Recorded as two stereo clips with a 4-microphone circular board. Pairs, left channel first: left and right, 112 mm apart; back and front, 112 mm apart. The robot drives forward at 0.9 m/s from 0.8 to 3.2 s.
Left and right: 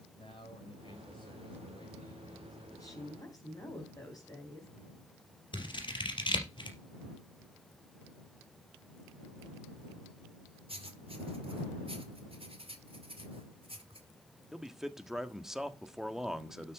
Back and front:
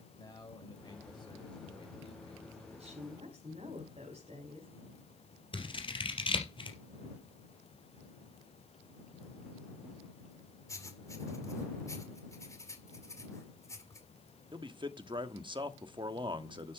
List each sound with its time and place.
0.2 s a man speaking: 125° left, 3.5 m; by 2.6 s 140° left, 4.5 m
2.7 s a woman speaking: 25° left, 4.5 m
5.5 s scissors: 135° left, 3.5 m
10.7 s writing: 120° right, 2.5 m
14.5 s a man speaking: 5° right, 1.4 m